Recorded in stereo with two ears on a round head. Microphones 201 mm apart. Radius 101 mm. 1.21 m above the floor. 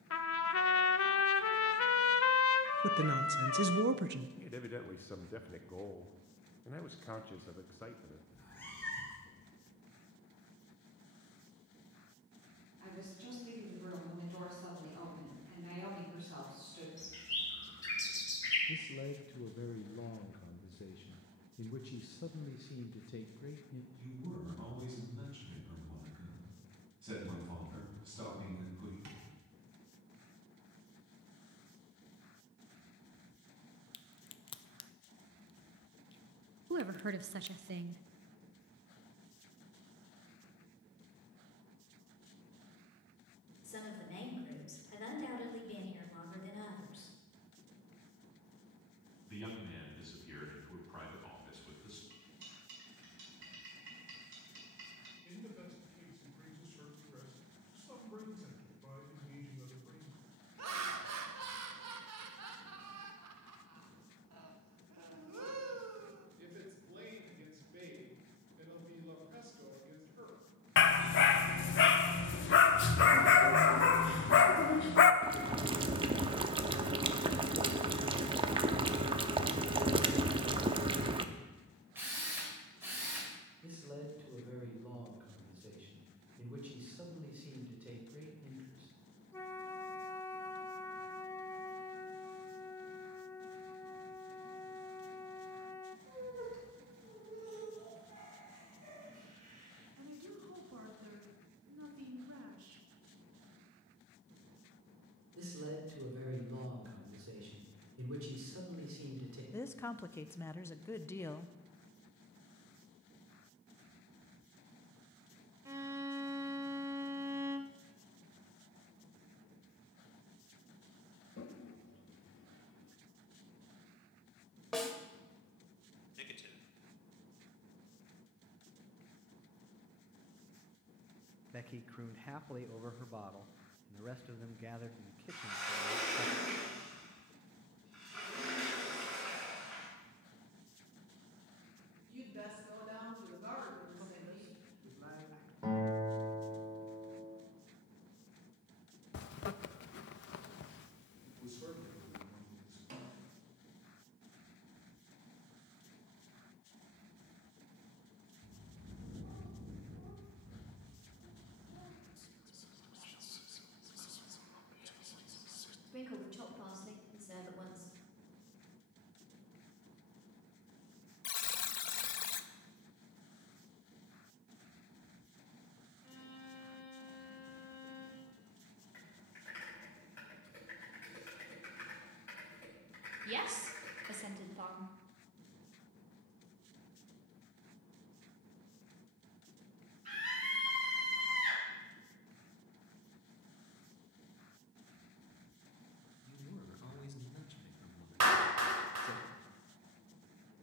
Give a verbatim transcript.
What the nonsense is Warburton? He had evidently some definite goal, and I was conscious of excitement. I was just leaving the room when the door suddenly opened, and Naomi herself stood. This led to a very long conversation, in which he suddenly seemed to take great interest. You were always imagining her, Monica, said my father, stopping and putting. Who ever heard of such a thing? Some of the main groups have undoubtedly been here longer than others. The young man disappeared into a private office with this. In the best case, he brings a certain rest, some brain center by engaging other brain. If it's Blade against Babe, it'll be Lopesco against her. This led to a very long conversation, in which he suddenly seemed to take great interest. And I do hope, Arthur, nothing rash. This led to a very long conversation, in which he suddenly seemed to take... This complicates matters a good deal. Becky crooned happily over her bottle, and the rest of them gathered in the kitchen for a You'd best go down to the garden, Cindy. It was certainly Sprinkle the chopped parsley and serve at once. Yes, assented Thorn.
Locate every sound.
0.1 s a trumpet: 65° left (ahead or behind), 0.8 m
2.8 s a woman speaking: 50° right (ahead or behind), 0.7 m
4.4 s a man speaking: 10° left (ahead or behind), 0.8 m
8.3 s a cat meowing: 10° left (ahead or behind), 2.5 m
12.8 s a woman speaking: 40° right (ahead or behind), 9 m
17.0 s a bird: 15° left (ahead or behind), 7.5 m
18.7 s a man speaking: 50° left (ahead or behind), 0.9 m
23.9 s a man speaking: 25° right (ahead or behind), 8.5 m
29.1 s tapping: 85° right, 3.5 m
33.9 s a crack: 25° left (ahead or behind), 0.6 m
36.7 s a woman speaking: 50° right (ahead or behind), 0.5 m
43.6 s a woman speaking: 35° left (ahead or behind), 4.5 m
49.3 s a man speaking: 5° left (ahead or behind), 8 m
52.1 s cutlery clinking: 55° right (ahead or behind), 5.5 m
55.2 s a man speaking: 5° right (ahead or behind), 5.5 m
60.6 s laughter: 85° right, 1.5 m
66.4 s a woman speaking: 40° right (ahead or behind), 3.5 m
70.8 s a dog barking: 55° left (ahead or behind), 1.0 m
75.2 s boiling: 25° right (ahead or behind), 0.7 m
82.0 s a drill: 10° right (ahead or behind), 3.5 m
83.6 s a man speaking: 5° right (ahead or behind), 3.5 m
89.3 s a flute: 10° left (ahead or behind), 0.6 m
96.1 s laughter: 35° right (ahead or behind), 5.5 m
100.0 s a woman speaking: 70° right (ahead or behind), 2.5 m
105.3 s a man speaking: 70° right (ahead or behind), 4 m
109.5 s a woman speaking: 10° left (ahead or behind), 0.7 m
115.7 s a violin: 15° right (ahead or behind), 0.5 m
121.4 s a toilet flushing: 60° left (ahead or behind), 1.0 m
124.7 s a snare drum: centre (ahead or behind), 1.9 m
126.2 s a man speaking: 50° left (ahead or behind), 1.3 m
131.5 s a man speaking: 5° right (ahead or behind), 0.7 m
135.3 s a sliding door: centre (ahead or behind), 7 m
142.1 s a woman speaking: 40° right (ahead or behind), 3 m
144.0 s a man speaking: 80° right, 2.5 m
145.6 s a guitar: 20° right (ahead or behind), 3 m
149.1 s a zipper: 55° left (ahead or behind), 0.5 m
151.2 s a man speaking: 15° right (ahead or behind), 5.5 m
152.9 s a snare drum: 35° right (ahead or behind), 2.0 m
158.4 s a bird: 50° right (ahead or behind), 6.5 m
162.2 s whispering: 70° left (ahead or behind), 1.2 m
165.9 s a woman speaking: 5° right (ahead or behind), 2.5 m
171.2 s a buzzer: 40° left (ahead or behind), 0.7 m
176.0 s a violin: 10° right (ahead or behind), 5 m
178.9 s typing on a keyboard: 10° left (ahead or behind), 7.5 m
183.2 s a woman speaking: 35° right (ahead or behind), 1.6 m
190.1 s a scream: 35° right (ahead or behind), 8 m
196.2 s a man speaking: 50° left (ahead or behind), 1.7 m
198.2 s a clap: 85° right, 4.5 m